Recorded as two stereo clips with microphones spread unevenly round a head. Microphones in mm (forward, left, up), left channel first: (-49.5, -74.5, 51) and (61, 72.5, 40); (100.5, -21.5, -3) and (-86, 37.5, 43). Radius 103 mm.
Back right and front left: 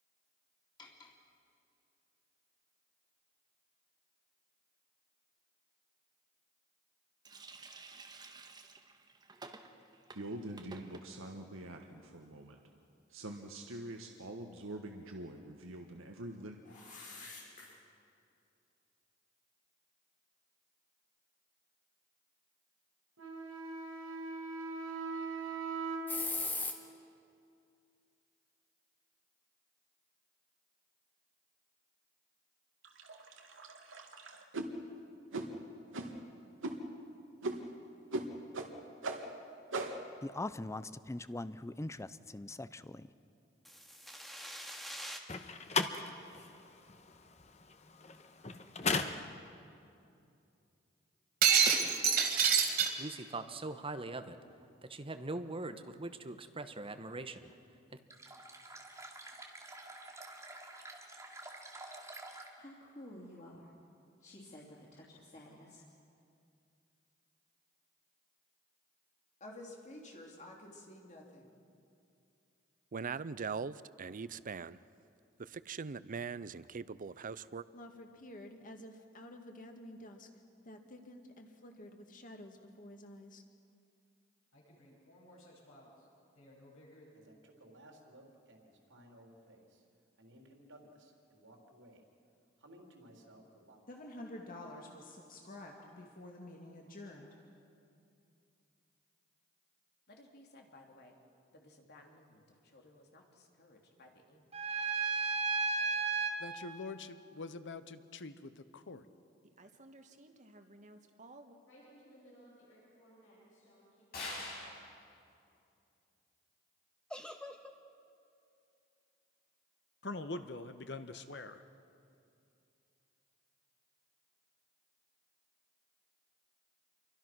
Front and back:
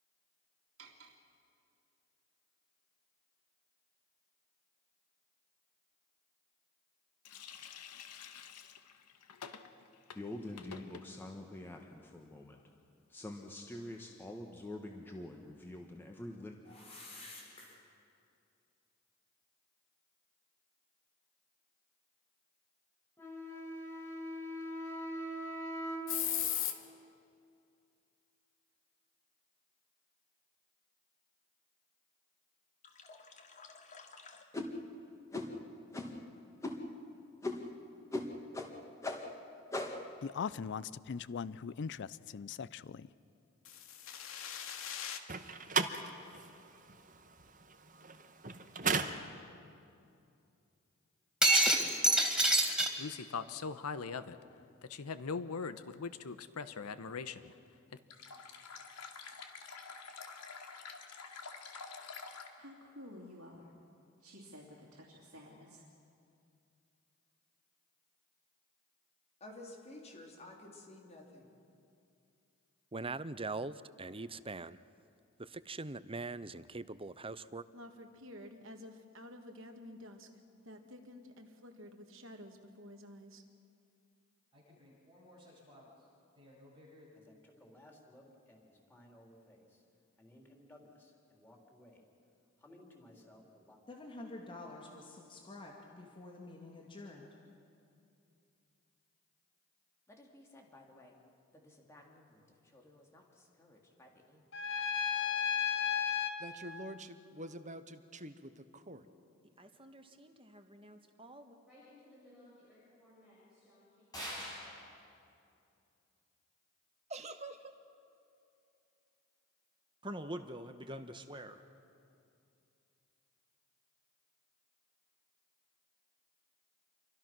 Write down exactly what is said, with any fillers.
The old Indian looked silently at him for a moment. Some mysterious, all-absorbing joy revealed in every lip. He often wants to pinch one who interests him sexually. Lucy thought so highly of it that she had no words with which to express her admiration. And how cruel you are, she said with a touch of sadness. Of his features, I could see nothing. When Adam delved and Eve span, the fiction that man is incapable of housework offered peered as if out of a gathering dusk that thickened and flickered with shadows before his eyes. I could drink four more such bottles. They are no bigger than... As I took a last look at his fine old face, I named him Douglas and walked away, humming to myself the line. Seven hundred dollars was subscribed before the meeting adjourned. Let it be said, by the way, that this abandonment of children was not discouraged by the inn. That your lordship was about to treat with the court. The Icelanders seem to have renounced all... Right into the middle of the earthborn man jumped him. Colonel Woodville had begun to swear.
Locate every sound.
0.8 s cutlery clinking: 170° left, 2.5 m
7.2 s a running tap: 15° right, 1.2 m
10.2 s a man speaking: 65° left, 1.3 m
16.6 s a whoosh: 80° right, 6 m
23.2 s a flute: 60° left, 5 m
26.1 s a hiss: 50° right, 1.7 m
32.8 s a running tap: 40° left, 1.9 m
34.5 s a whoosh: 60° left, 1.9 m
40.2 s a man speaking: 50° right, 0.5 m
43.6 s keys jangling: 40° right, 1.4 m
45.3 s a door slam: 175° right, 0.9 m
51.4 s breaking glass: 90° left, 2 m
53.0 s a man speaking: 10° right, 1.0 m
58.1 s a running tap: 20° right, 2 m
62.6 s a woman speaking: straight behind, 3 m
69.4 s a woman speaking: 75° right, 3.5 m
72.9 s a man speaking: 100° left, 0.5 m
77.7 s a woman speaking: 175° right, 2 m
84.5 s a man speaking: 130° right, 10 m
87.2 s a man speaking: 65° left, 4 m
93.9 s a woman speaking: 85° right, 2 m
100.1 s a woman speaking: 95° right, 3 m
104.5 s a trumpet: straight ahead, 1.9 m
106.4 s a man speaking: 140° right, 1.1 m
109.4 s a woman speaking: 105° left, 1.2 m
111.7 s a woman speaking: 110° right, 8.5 m
114.1 s a gunshot: 90° right, 9.5 m
117.1 s a giggle: 155° left, 0.9 m
120.0 s a man speaking: 145° right, 0.8 m